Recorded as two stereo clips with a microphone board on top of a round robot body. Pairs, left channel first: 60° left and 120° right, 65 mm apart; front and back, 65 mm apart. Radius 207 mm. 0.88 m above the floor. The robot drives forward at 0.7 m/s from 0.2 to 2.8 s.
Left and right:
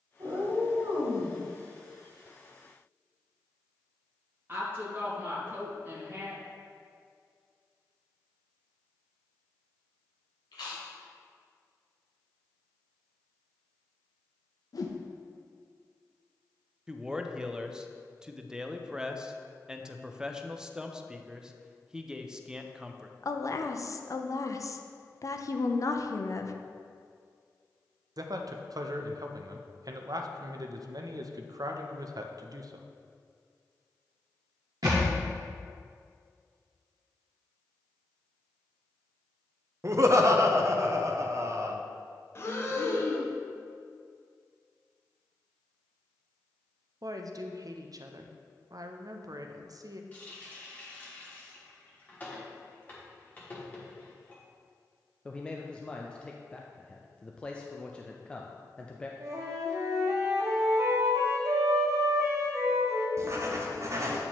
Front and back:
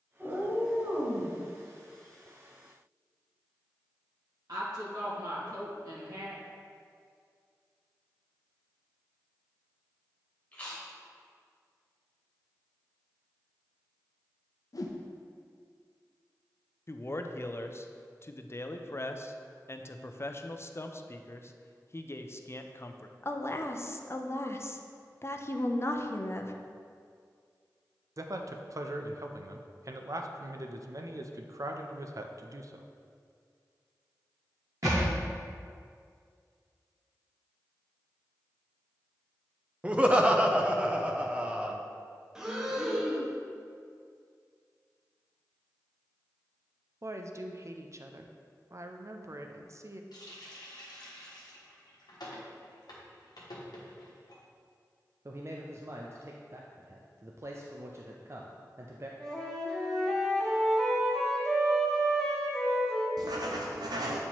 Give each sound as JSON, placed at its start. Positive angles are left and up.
{"t": 0.2, "sound": "a cat meowing", "azimuth_deg": -85, "distance_m": 1.8}
{"t": 4.5, "sound": "a woman speaking", "azimuth_deg": -175, "distance_m": 2.0}
{"t": 10.5, "sound": "chewing", "azimuth_deg": 70, "distance_m": 0.9}
{"t": 14.7, "sound": "a whoosh", "azimuth_deg": 30, "distance_m": 0.5}
{"t": 16.9, "sound": "a man speaking", "azimuth_deg": -40, "distance_m": 0.6}
{"t": 23.2, "sound": "a woman speaking", "azimuth_deg": 40, "distance_m": 0.7}
{"t": 28.2, "sound": "a man speaking", "azimuth_deg": -145, "distance_m": 0.6}
{"t": 34.8, "sound": "a thud", "azimuth_deg": -140, "distance_m": 0.6}
{"t": 39.8, "sound": "laughter", "azimuth_deg": -115, "distance_m": 0.7}
{"t": 42.4, "sound": "breathing", "azimuth_deg": 105, "distance_m": 1.1}
{"t": 47.0, "sound": "a woman speaking", "azimuth_deg": -140, "distance_m": 0.6}
{"t": 50.1, "sound": "a running tap", "azimuth_deg": -10, "distance_m": 1.1}
{"t": 55.2, "sound": "a man speaking", "azimuth_deg": 135, "distance_m": 0.5}
{"t": 59.2, "sound": "a flute", "azimuth_deg": -80, "distance_m": 1.1}
{"t": 63.2, "sound": "writing", "azimuth_deg": -165, "distance_m": 0.5}